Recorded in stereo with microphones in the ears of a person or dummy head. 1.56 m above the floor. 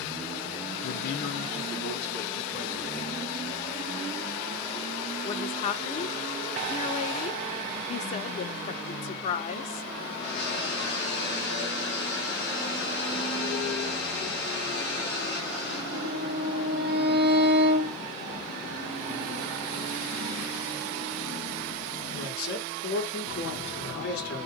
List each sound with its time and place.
0.8 s a man speaking: 55° left (ahead or behind), 1.0 m; by 3.5 s 70° left (ahead or behind), 3.5 m
5.2 s a woman speaking: 35° left (ahead or behind), 1.0 m
10.1 s a blender: 65° left (ahead or behind), 7 m
15.9 s a violin: 55° right (ahead or behind), 1.3 m
22.1 s a man speaking: 85° left, 5 m